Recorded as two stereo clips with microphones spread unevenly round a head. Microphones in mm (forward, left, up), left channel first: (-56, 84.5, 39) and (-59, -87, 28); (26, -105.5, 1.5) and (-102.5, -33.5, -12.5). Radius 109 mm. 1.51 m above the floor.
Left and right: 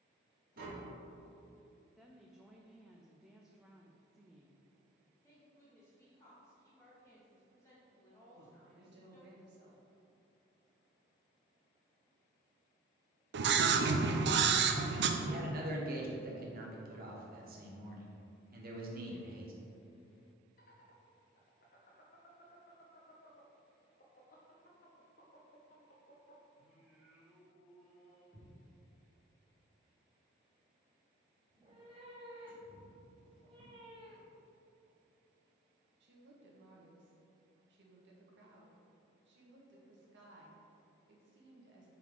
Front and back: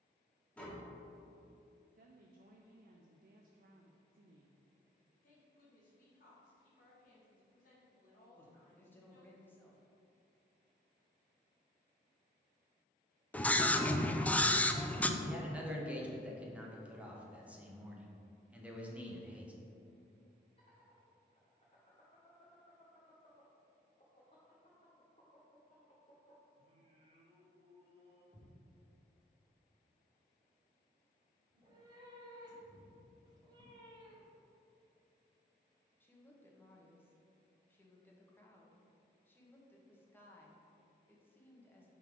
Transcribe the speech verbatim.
Then we joined hands and danced around, singing. Thank goodness we cops keep our pantries presentable at all times, don't we, Priscilla? We had another engagement that could not be put off that same morning, and there was need in haste. She looked at Marius. She looked at the crowd. She looked at the sky. It seemed as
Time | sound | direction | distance
0.6 | tapping | 105° right | 1.3 m
2.0 | a woman speaking | straight behind | 0.5 m
5.2 | a woman speaking | 15° left | 1.3 m
8.3 | a man speaking | 110° right | 1.5 m
13.3 | a scream | 110° right | 0.6 m
15.2 | a man speaking | 125° right | 1.0 m
20.6 | laughter | 40° left | 0.5 m
26.6 | singing | straight behind | 1.1 m
28.3 | a thud | 150° right | 1.7 m
31.5 | a cat meowing | 150° right | 1.7 m
36.0 | a woman speaking | 105° right | 1.3 m